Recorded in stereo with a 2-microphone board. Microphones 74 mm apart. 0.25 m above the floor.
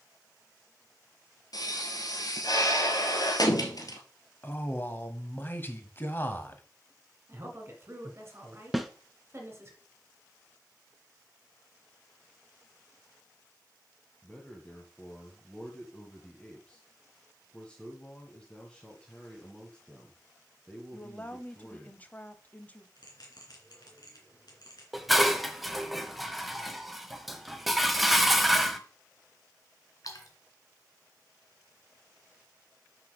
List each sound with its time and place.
1.5 s a pop: 60° left (ahead or behind), 1.6 m
4.4 s a man speaking: 30° left (ahead or behind), 1.2 m
7.3 s a woman speaking: 35° right (ahead or behind), 2.5 m
8.7 s a snare drum: centre (ahead or behind), 0.8 m
14.2 s a man speaking: 10° left (ahead or behind), 1.5 m
20.9 s a woman speaking: 20° left (ahead or behind), 1.0 m
23.0 s a bell: 70° left (ahead or behind), 3 m
24.9 s dishes clattering: 5° right (ahead or behind), 0.8 m
30.0 s a splash: 55° left (ahead or behind), 2.5 m